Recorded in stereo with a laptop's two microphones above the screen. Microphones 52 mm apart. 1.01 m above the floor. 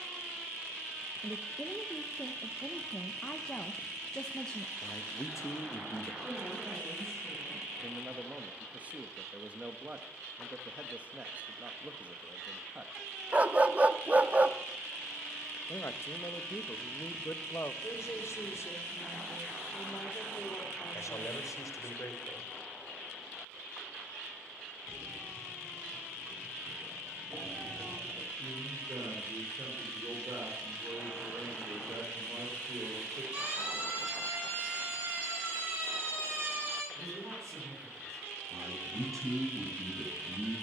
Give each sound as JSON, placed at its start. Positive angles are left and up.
{"t": 1.2, "sound": "a woman speaking", "side_deg": 20, "distance_m": 0.9}
{"t": 4.8, "sound": "a man speaking", "side_deg": 65, "distance_m": 1.5}
{"t": 6.2, "sound": "a woman speaking", "side_deg": -60, "distance_m": 6.0}
{"t": 7.8, "sound": "a man speaking", "side_deg": -25, "distance_m": 1.1}
{"t": 13.3, "sound": "a dog barking", "side_deg": -25, "distance_m": 0.6}
{"t": 15.7, "sound": "a man speaking", "side_deg": 50, "distance_m": 0.9}
{"t": 17.8, "sound": "a woman speaking", "side_deg": 60, "distance_m": 2.5}
{"t": 20.9, "sound": "a man speaking", "side_deg": 80, "distance_m": 3.5}
{"t": 24.9, "sound": "a splash", "side_deg": -55, "distance_m": 6.0}
{"t": 28.4, "sound": "a man speaking", "side_deg": -80, "distance_m": 4.0}
{"t": 33.3, "sound": "a siren", "side_deg": -30, "distance_m": 6.5}
{"t": 37.0, "sound": "a man speaking", "side_deg": -60, "distance_m": 9.0}
{"t": 38.5, "sound": "a man speaking", "side_deg": -80, "distance_m": 8.0}